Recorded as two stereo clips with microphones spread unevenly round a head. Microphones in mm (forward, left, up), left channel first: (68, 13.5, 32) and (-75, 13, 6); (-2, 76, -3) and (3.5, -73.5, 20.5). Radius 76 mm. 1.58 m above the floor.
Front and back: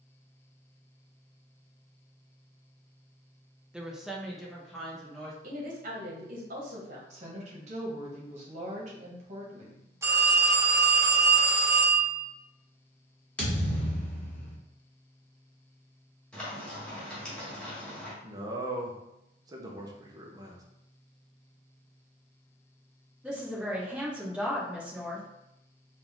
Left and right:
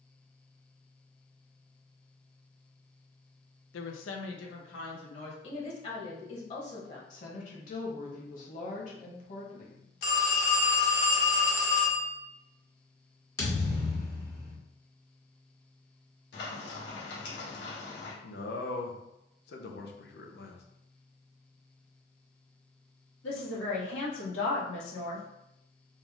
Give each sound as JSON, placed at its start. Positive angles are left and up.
{"t": 3.7, "sound": "a woman speaking", "azimuth_deg": 95, "distance_m": 0.6}
{"t": 5.4, "sound": "a woman speaking", "azimuth_deg": 145, "distance_m": 1.3}
{"t": 7.1, "sound": "a woman speaking", "azimuth_deg": 135, "distance_m": 1.4}
{"t": 10.0, "sound": "a phone ringing", "azimuth_deg": 105, "distance_m": 1.3}
{"t": 13.4, "sound": "a thud", "azimuth_deg": 35, "distance_m": 1.2}
{"t": 16.3, "sound": "frying", "azimuth_deg": 85, "distance_m": 1.5}
{"t": 18.2, "sound": "a man speaking", "azimuth_deg": 110, "distance_m": 0.7}
{"t": 23.2, "sound": "a woman speaking", "azimuth_deg": 95, "distance_m": 1.7}